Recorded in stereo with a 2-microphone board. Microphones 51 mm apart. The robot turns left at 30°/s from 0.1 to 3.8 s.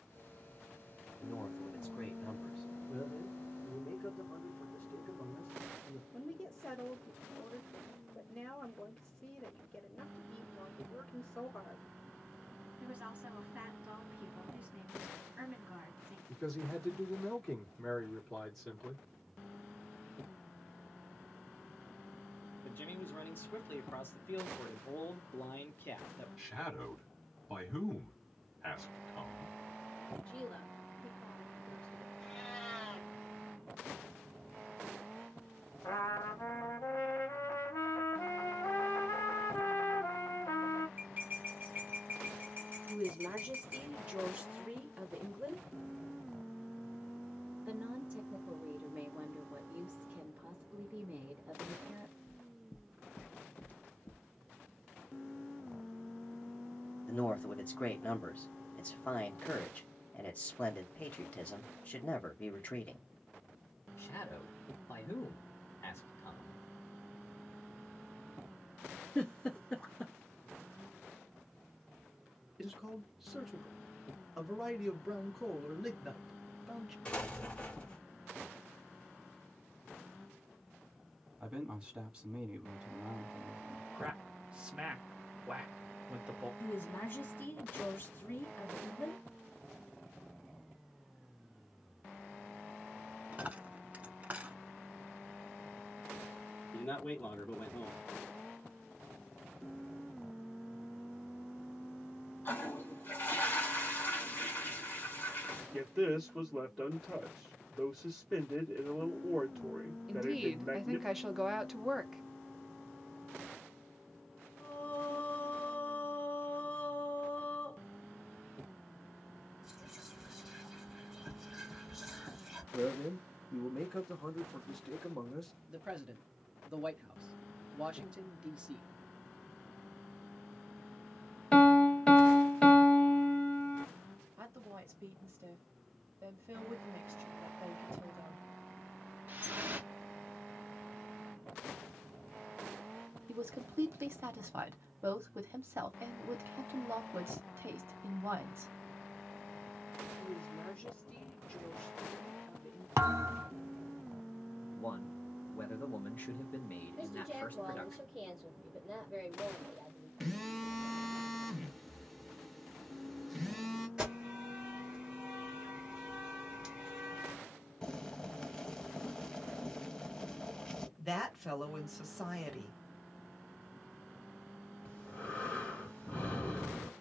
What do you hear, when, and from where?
1.2 s a man speaking: 45° left, 0.9 m; by 2.7 s straight ahead, 0.9 m
2.9 s a man speaking: 20° left (ahead or behind), 1.2 m; by 6.0 s 35° left (ahead or behind), 1.2 m
6.1 s a woman speaking: 20° left (ahead or behind), 1.6 m
12.8 s a woman speaking: 30° right (ahead or behind), 1.8 m
16.3 s a man speaking: 5° left (ahead or behind), 1.9 m
22.6 s a man speaking: 45° left (ahead or behind), 1.1 m
26.4 s a man speaking: 5° right (ahead or behind), 1.7 m
30.3 s a woman speaking: 20° left (ahead or behind), 1.7 m
32.2 s a cat meowing: 10° left (ahead or behind), 0.9 m
35.8 s a trumpet: 60° left (ahead or behind), 0.9 m
41.0 s cutlery clinking: 35° right (ahead or behind), 1.3 m
42.9 s a woman speaking: 25° right (ahead or behind), 1.1 m
47.6 s a woman speaking: 30° right (ahead or behind), 0.8 m
52.3 s footsteps: 5° right (ahead or behind), 0.8 m; by 54.2 s 40° left (ahead or behind), 1.0 m
57.1 s a man speaking: 30° left (ahead or behind), 1.2 m
64.0 s a man speaking: 60° left (ahead or behind), 1.3 m
69.2 s a giggle: 15° left (ahead or behind), 1.5 m
72.6 s a man speaking: 5° right (ahead or behind), 1.1 m
77.0 s an explosion: 20° left (ahead or behind), 1.4 m
81.4 s a man speaking: 20° right (ahead or behind), 1.5 m
83.9 s a man speaking: 20° right (ahead or behind), 0.9 m
86.6 s a woman speaking: 45° left (ahead or behind), 1.7 m
93.3 s a dropped coin: 30° right (ahead or behind), 0.6 m
96.7 s a man speaking: 35° left (ahead or behind), 0.9 m
102.5 s a toilet flushing: 40° left (ahead or behind), 1.7 m
105.7 s a man speaking: 5° right (ahead or behind), 1.3 m
110.1 s a woman speaking: 5° right (ahead or behind), 0.7 m
114.6 s singing: 35° left (ahead or behind), 0.6 m
119.6 s whispering: 5° right (ahead or behind), 1.0 m
122.7 s a man speaking: 5° left (ahead or behind), 0.8 m
125.7 s a man speaking: 20° right (ahead or behind), 0.6 m
131.5 s a piano: 20° left (ahead or behind), 0.6 m
134.4 s a woman speaking: 50° right (ahead or behind), 0.8 m
139.3 s dripping: 35° right (ahead or behind), 0.6 m
143.3 s a woman speaking: 50° right (ahead or behind), 0.9 m
150.2 s a woman speaking: 35° left (ahead or behind), 1.8 m
153.0 s a thud: 65° right (ahead or behind), 0.6 m
154.8 s a man speaking: 35° left (ahead or behind), 0.9 m
157.0 s a woman speaking: 5° right (ahead or behind), 1.5 m
160.2 s a phone buzzing: 5° left (ahead or behind), 0.6 m
164.0 s an alarm: 15° right (ahead or behind), 1.6 m
167.8 s boiling: 15° left (ahead or behind), 0.6 m
171.0 s a woman speaking: centre (ahead or behind), 1.3 m
174.8 s breathing: 25° left (ahead or behind), 1.3 m